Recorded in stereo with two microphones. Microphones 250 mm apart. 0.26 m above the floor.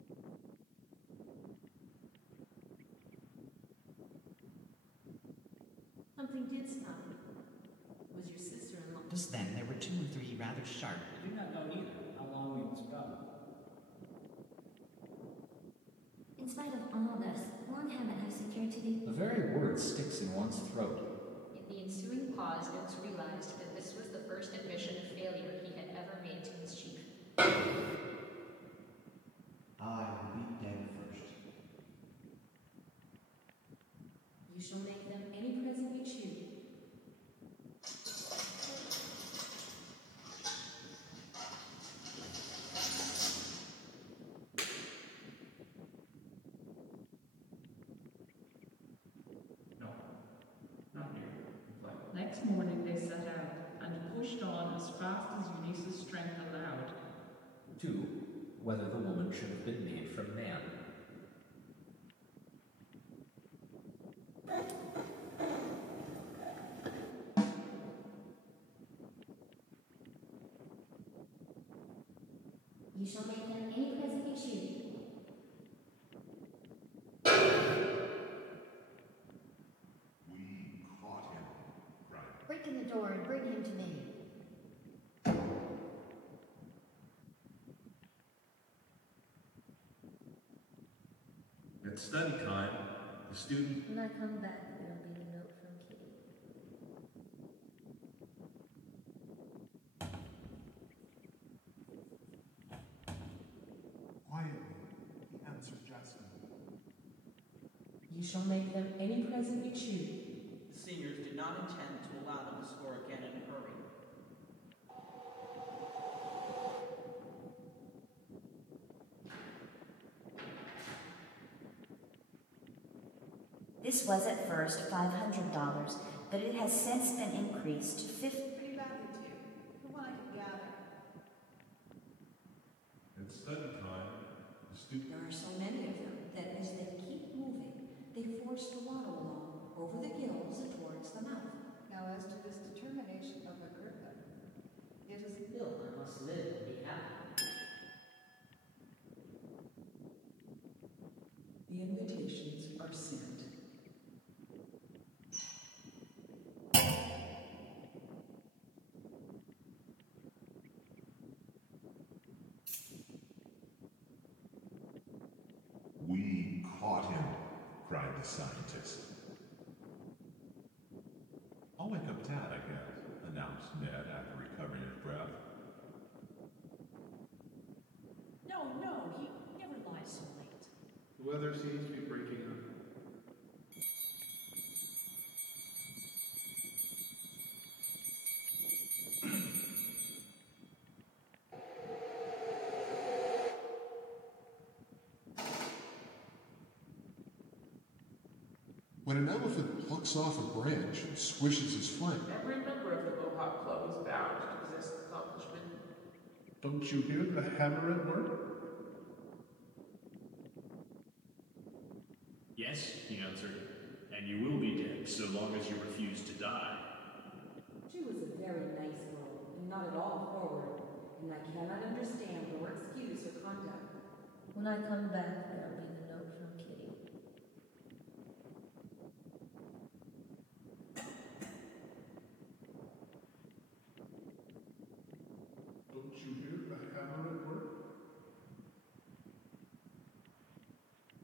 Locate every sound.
6.2 s a woman speaking: 20° right (ahead or behind), 2.5 m
9.1 s a man speaking: centre (ahead or behind), 1.2 m
11.1 s a man speaking: 45° left (ahead or behind), 2 m
16.4 s a woman speaking: 30° right (ahead or behind), 2.5 m
19.1 s a man speaking: 30° right (ahead or behind), 1.4 m
21.5 s a woman speaking: centre (ahead or behind), 3 m
27.4 s a snare drum: 5° right (ahead or behind), 0.7 m
29.8 s a man speaking: 30° right (ahead or behind), 3.5 m
34.5 s a woman speaking: 50° left (ahead or behind), 4 m
37.8 s a dropped coin: 15° left (ahead or behind), 1.7 m
44.6 s breaking glass: 55° right (ahead or behind), 3.5 m
49.8 s a man speaking: 55° right (ahead or behind), 3 m
52.1 s a woman speaking: 65° left (ahead or behind), 4 m
57.8 s a man speaking: 25° left (ahead or behind), 1.0 m
64.5 s a cat meowing: 50° right (ahead or behind), 0.8 m
67.4 s a snare drum: 15° left (ahead or behind), 0.7 m
72.9 s a woman speaking: 30° right (ahead or behind), 3.5 m
77.2 s a snare drum: 35° right (ahead or behind), 2.5 m
80.2 s a man speaking: 30° left (ahead or behind), 3.5 m
82.5 s a woman speaking: 15° right (ahead or behind), 1.0 m
85.2 s knocking: 40° left (ahead or behind), 1.5 m
91.8 s a man speaking: 65° left (ahead or behind), 3 m
93.9 s a woman speaking: 40° right (ahead or behind), 1.5 m
100.0 s a cupboard door: 10° right (ahead or behind), 0.5 m
104.2 s a man speaking: 10° left (ahead or behind), 1.8 m
108.1 s a woman speaking: 20° left (ahead or behind), 1.1 m
110.7 s a woman speaking: 45° right (ahead or behind), 2.5 m
114.9 s a whoosh: 25° right (ahead or behind), 0.8 m
119.2 s a cupboard door: 15° right (ahead or behind), 4 m
123.8 s a woman speaking: 5° left (ahead or behind), 1.2 m
128.6 s a woman speaking: 55° right (ahead or behind), 3 m
133.2 s a man speaking: 60° left (ahead or behind), 3 m
135.1 s a woman speaking: 55° right (ahead or behind), 2.5 m
141.9 s a woman speaking: 30° right (ahead or behind), 1.9 m
145.5 s a man speaking: 45° right (ahead or behind), 3 m
147.4 s a clink: 65° left (ahead or behind), 1.5 m
151.7 s a woman speaking: 55° right (ahead or behind), 3 m
155.3 s a bird: 40° right (ahead or behind), 4 m
156.7 s a clunk: 75° right (ahead or behind), 0.5 m
162.7 s a dropped coin: 75° right (ahead or behind), 2 m
166.0 s a man speaking: 35° right (ahead or behind), 1.1 m
171.8 s a man speaking: 40° right (ahead or behind), 1.3 m
178.5 s a woman speaking: 35° left (ahead or behind), 1.2 m
181.2 s a man speaking: 70° right (ahead or behind), 3 m
183.7 s a bell: 50° right (ahead or behind), 0.9 m
189.2 s throat clearing: 45° right (ahead or behind), 1.7 m
191.5 s a whoosh: 5° left (ahead or behind), 0.8 m
195.4 s a gunshot: 15° left (ahead or behind), 1.7 m
199.1 s a man speaking: 25° left (ahead or behind), 1.1 m
202.3 s a woman speaking: 5° right (ahead or behind), 3 m
206.6 s a man speaking: 35° left (ahead or behind), 1.1 m
212.6 s a man speaking: 65° right (ahead or behind), 2.5 m
217.9 s a woman speaking: 55° right (ahead or behind), 2.5 m
224.6 s a woman speaking: 25° left (ahead or behind), 1.6 m
230.9 s a cough: 60° right (ahead or behind), 2.5 m
235.9 s a man speaking: 30° left (ahead or behind), 2.5 m